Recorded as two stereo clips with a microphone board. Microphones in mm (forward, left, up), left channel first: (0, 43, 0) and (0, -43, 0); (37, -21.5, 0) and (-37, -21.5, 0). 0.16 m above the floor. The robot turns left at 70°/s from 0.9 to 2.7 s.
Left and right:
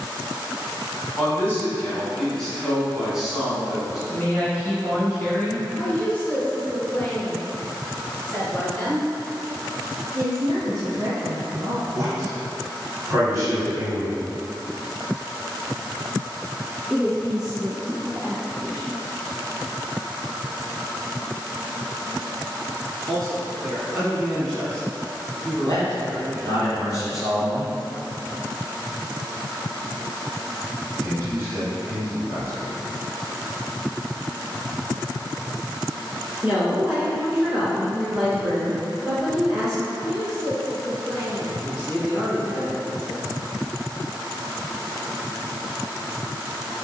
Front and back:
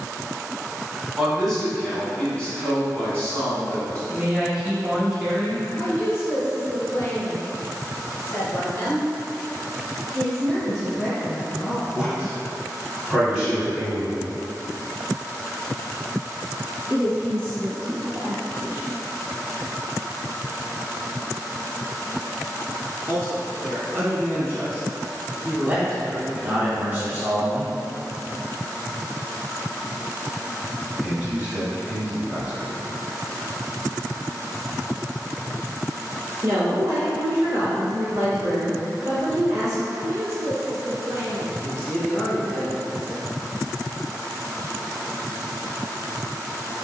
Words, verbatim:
On this account, it is held by some that... May I keep on carrying? How useless is your playing, said one of them. It is nothing to reckon at all. What? Cried the ship angrily. It is consistent with average. Also, they are utterly unjust. You relent to her, not at mercy solemnly. No, I didn't turn off, replied the bird, but when you asked, useless is the flame. You see the argument.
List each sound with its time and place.
1.2 s a man speaking: 105° left, 1.4 m; by 4.0 s 5° right, 1.4 m
4.1 s a woman speaking: 115° left, 1.3 m
5.8 s a woman speaking: 25° left, 1.4 m
10.1 s a woman speaking: 75° right, 1.8 m
11.9 s a man speaking: 105° right, 1.8 m
16.9 s a woman speaking: 165° right, 1.3 m
23.1 s a man speaking: 175° left, 1.4 m
25.6 s a man speaking: 120° left, 1.7 m
31.0 s a man speaking: 115° right, 1.9 m
36.4 s a woman speaking: 165° right, 1.8 m
39.9 s a woman speaking: 175° right, 1.5 m
41.6 s a man speaking: 50° right, 1.3 m